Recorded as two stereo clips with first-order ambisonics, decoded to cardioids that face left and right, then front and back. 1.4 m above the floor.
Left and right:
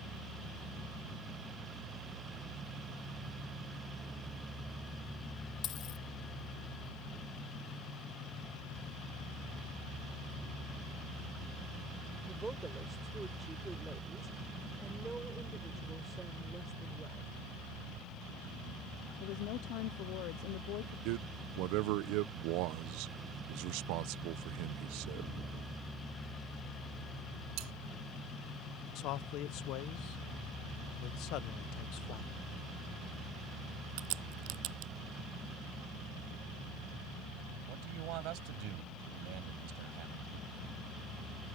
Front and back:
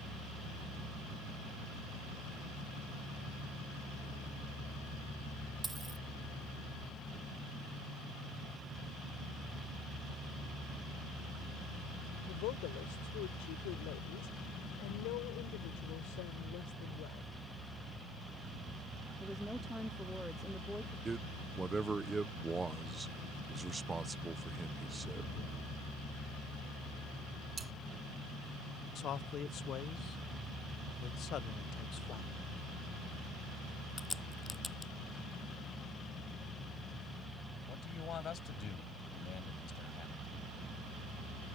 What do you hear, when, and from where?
5.6 s a dropped coin: 105° left
12.3 s a woman speaking: 10° right
19.2 s a woman speaking: 90° left
21.1 s a man speaking: 105° right
27.6 s cutlery clinking: 110° right
28.9 s a man speaking: 55° left
34.0 s a crack: 80° right
37.7 s a man speaking: 60° right